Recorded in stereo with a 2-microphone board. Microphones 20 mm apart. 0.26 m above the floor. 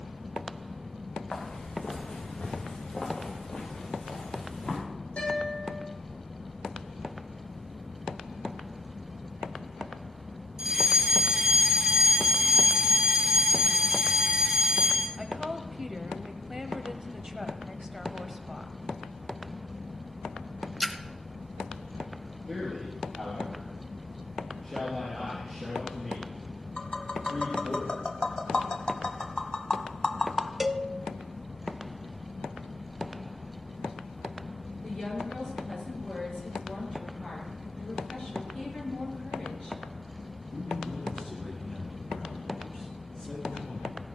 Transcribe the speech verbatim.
Clearly, however, shall my eye show up to me three quarters. The young girl's pleasant words had warmed her heart. The reflection gave her more courage.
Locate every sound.
1.3 s footsteps: 65° left (ahead or behind), 3.5 m
5.2 s a guitar: 65° left (ahead or behind), 7 m
10.6 s a fire alarm: 35° right (ahead or behind), 3 m
15.2 s a woman speaking: 30° right (ahead or behind), 1.1 m
20.8 s a splash: centre (ahead or behind), 0.6 m
22.5 s a man speaking: 15° left (ahead or behind), 4.5 m
26.8 s tapping: 45° left (ahead or behind), 1.1 m
30.6 s a cowbell: 15° right (ahead or behind), 0.5 m
34.8 s a woman speaking: 40° left (ahead or behind), 5 m
40.5 s a man speaking: 40° left (ahead or behind), 3.5 m